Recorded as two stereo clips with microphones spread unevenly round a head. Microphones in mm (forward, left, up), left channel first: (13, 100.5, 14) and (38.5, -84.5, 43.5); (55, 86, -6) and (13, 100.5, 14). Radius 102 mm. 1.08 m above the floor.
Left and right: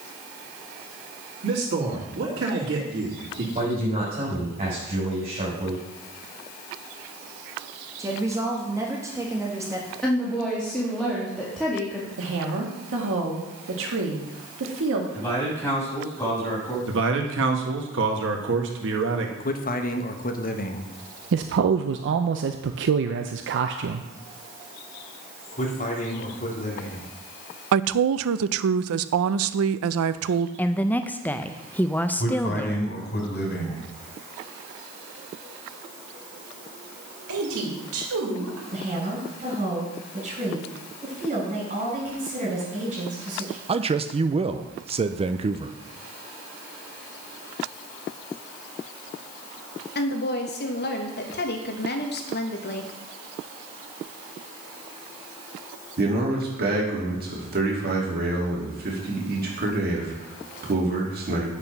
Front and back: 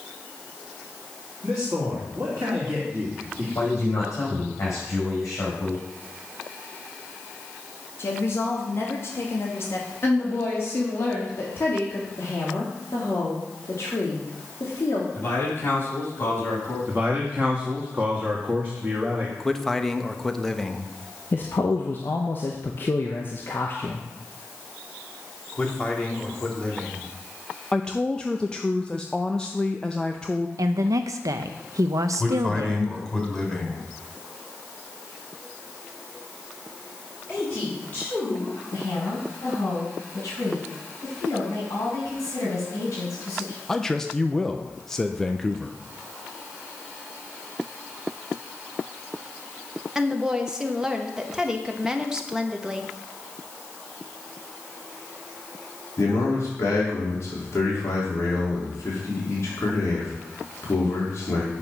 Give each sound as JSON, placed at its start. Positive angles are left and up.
{"t": 1.4, "sound": "a man speaking", "azimuth_deg": -115, "distance_m": 2.5}
{"t": 3.5, "sound": "a man speaking", "azimuth_deg": -30, "distance_m": 6.0}
{"t": 8.0, "sound": "a woman speaking", "azimuth_deg": -5, "distance_m": 1.7}
{"t": 10.0, "sound": "a woman speaking", "azimuth_deg": 10, "distance_m": 2.0}
{"t": 12.2, "sound": "a woman speaking", "azimuth_deg": -65, "distance_m": 2.5}
{"t": 15.2, "sound": "a man speaking", "azimuth_deg": 20, "distance_m": 6.0}
{"t": 16.9, "sound": "a man speaking", "azimuth_deg": -115, "distance_m": 1.6}
{"t": 19.4, "sound": "a man speaking", "azimuth_deg": 60, "distance_m": 1.3}
{"t": 21.3, "sound": "a man speaking", "azimuth_deg": -55, "distance_m": 0.6}
{"t": 25.5, "sound": "a man speaking", "azimuth_deg": 50, "distance_m": 3.0}
{"t": 27.7, "sound": "a woman speaking", "azimuth_deg": -90, "distance_m": 0.5}
{"t": 30.6, "sound": "a woman speaking", "azimuth_deg": 180, "distance_m": 0.5}
{"t": 32.1, "sound": "a man speaking", "azimuth_deg": 65, "distance_m": 4.0}
{"t": 37.3, "sound": "a woman speaking", "azimuth_deg": -85, "distance_m": 2.5}
{"t": 38.7, "sound": "a woman speaking", "azimuth_deg": -30, "distance_m": 6.5}
{"t": 43.7, "sound": "a man speaking", "azimuth_deg": -30, "distance_m": 0.6}
{"t": 50.0, "sound": "a woman speaking", "azimuth_deg": 75, "distance_m": 1.7}
{"t": 56.0, "sound": "a man speaking", "azimuth_deg": -40, "distance_m": 3.5}